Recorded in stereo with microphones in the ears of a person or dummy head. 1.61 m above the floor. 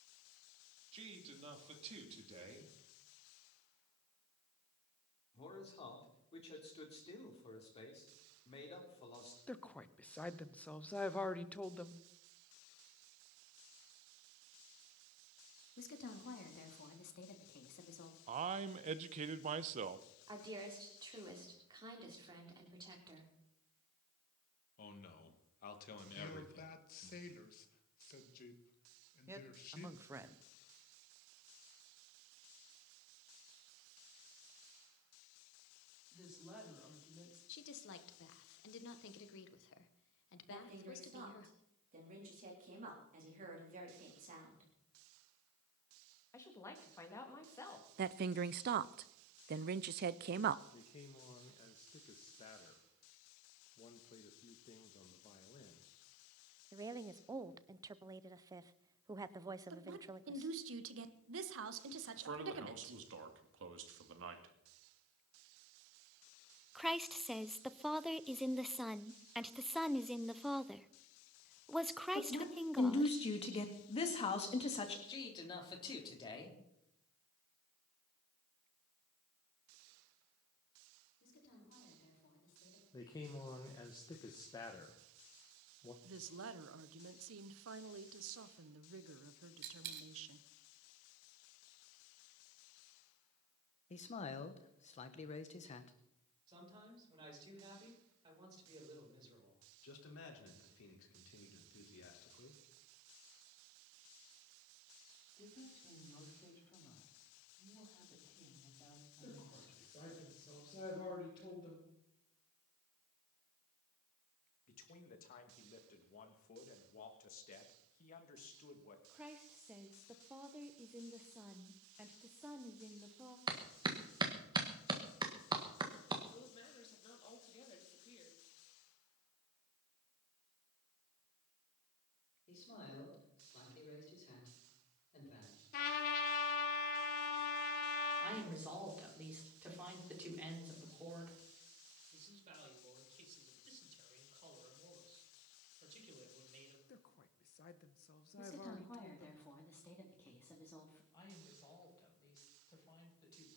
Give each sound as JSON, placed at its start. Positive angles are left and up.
{"t": 0.9, "sound": "a man speaking", "side_deg": -35, "distance_m": 3.0}
{"t": 5.3, "sound": "a man speaking", "side_deg": 30, "distance_m": 3.5}
{"t": 9.5, "sound": "a woman speaking", "side_deg": 5, "distance_m": 0.9}
{"t": 15.8, "sound": "a woman speaking", "side_deg": 55, "distance_m": 2.5}
{"t": 18.3, "sound": "a man speaking", "side_deg": -40, "distance_m": 0.9}
{"t": 20.3, "sound": "a woman speaking", "side_deg": -25, "distance_m": 3.5}
{"t": 24.8, "sound": "a man speaking", "side_deg": 55, "distance_m": 2.0}
{"t": 26.1, "sound": "a man speaking", "side_deg": 55, "distance_m": 2.0}
{"t": 29.3, "sound": "a man speaking", "side_deg": -15, "distance_m": 1.1}
{"t": 36.1, "sound": "a woman speaking", "side_deg": -5, "distance_m": 4.5}
{"t": 37.5, "sound": "a woman speaking", "side_deg": 75, "distance_m": 1.7}
{"t": 40.5, "sound": "a woman speaking", "side_deg": -50, "distance_m": 4.0}
{"t": 46.3, "sound": "a woman speaking", "side_deg": 15, "distance_m": 2.5}
{"t": 48.0, "sound": "a woman speaking", "side_deg": -45, "distance_m": 0.5}
{"t": 50.7, "sound": "a man speaking", "side_deg": 35, "distance_m": 1.5}
{"t": 56.7, "sound": "a woman speaking", "side_deg": -20, "distance_m": 0.7}
{"t": 59.7, "sound": "a woman speaking", "side_deg": -75, "distance_m": 1.6}
{"t": 62.2, "sound": "a man speaking", "side_deg": -75, "distance_m": 2.5}
{"t": 66.8, "sound": "a woman speaking", "side_deg": 0, "distance_m": 0.7}
{"t": 72.1, "sound": "a woman speaking", "side_deg": 35, "distance_m": 2.5}
{"t": 75.1, "sound": "a man speaking", "side_deg": 25, "distance_m": 3.5}
{"t": 81.2, "sound": "a woman speaking", "side_deg": 65, "distance_m": 6.0}
{"t": 82.9, "sound": "a man speaking", "side_deg": 20, "distance_m": 1.4}
{"t": 86.0, "sound": "a woman speaking", "side_deg": -80, "distance_m": 1.1}
{"t": 89.6, "sound": "a dropped coin", "side_deg": -55, "distance_m": 1.9}
{"t": 93.9, "sound": "a man speaking", "side_deg": 35, "distance_m": 1.5}
{"t": 96.5, "sound": "a man speaking", "side_deg": -25, "distance_m": 8.0}
{"t": 99.8, "sound": "a man speaking", "side_deg": 80, "distance_m": 4.5}
{"t": 105.4, "sound": "a woman speaking", "side_deg": 25, "distance_m": 4.5}
{"t": 109.2, "sound": "a woman speaking", "side_deg": 30, "distance_m": 7.5}
{"t": 114.7, "sound": "a man speaking", "side_deg": 45, "distance_m": 2.5}
{"t": 119.1, "sound": "a woman speaking", "side_deg": -5, "distance_m": 1.2}
{"t": 123.5, "sound": "a clap", "side_deg": -25, "distance_m": 1.7}
{"t": 126.3, "sound": "a woman speaking", "side_deg": 35, "distance_m": 3.5}
{"t": 132.5, "sound": "a man speaking", "side_deg": 45, "distance_m": 8.0}
{"t": 135.7, "sound": "a trumpet", "side_deg": 55, "distance_m": 3.0}
{"t": 138.2, "sound": "a woman speaking", "side_deg": -10, "distance_m": 5.5}
{"t": 142.1, "sound": "a man speaking", "side_deg": -40, "distance_m": 7.0}
{"t": 146.9, "sound": "a woman speaking", "side_deg": 55, "distance_m": 1.2}
{"t": 148.4, "sound": "a woman speaking", "side_deg": 10, "distance_m": 3.0}
{"t": 151.1, "sound": "a woman speaking", "side_deg": 25, "distance_m": 7.5}